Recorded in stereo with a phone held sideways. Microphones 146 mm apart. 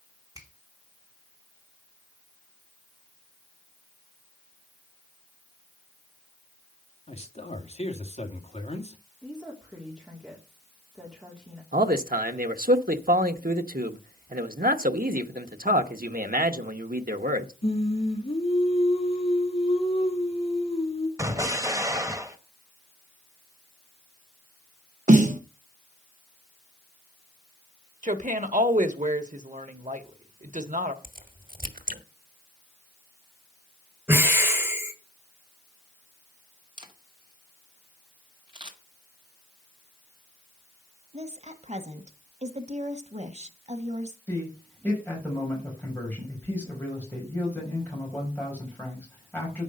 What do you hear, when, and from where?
0.3 s a finger snap: 25° right (ahead or behind), 4 m
7.1 s a man speaking: 50° left (ahead or behind), 1.9 m
9.2 s a woman speaking: 5° right (ahead or behind), 3.5 m
11.7 s a man speaking: 80° right, 1.0 m
17.6 s singing: 45° left (ahead or behind), 1.9 m
21.2 s an explosion: 20° right (ahead or behind), 1.2 m
25.1 s a snare drum: 60° right (ahead or behind), 0.7 m
28.0 s a woman speaking: 60° right (ahead or behind), 1.3 m
31.0 s a crack: 75° right (ahead or behind), 1.4 m
34.1 s breathing: 15° right (ahead or behind), 2 m
36.8 s a camera shutter: 35° right (ahead or behind), 2 m
41.1 s a woman speaking: 50° right (ahead or behind), 1.2 m
44.3 s a man speaking: 10° left (ahead or behind), 5 m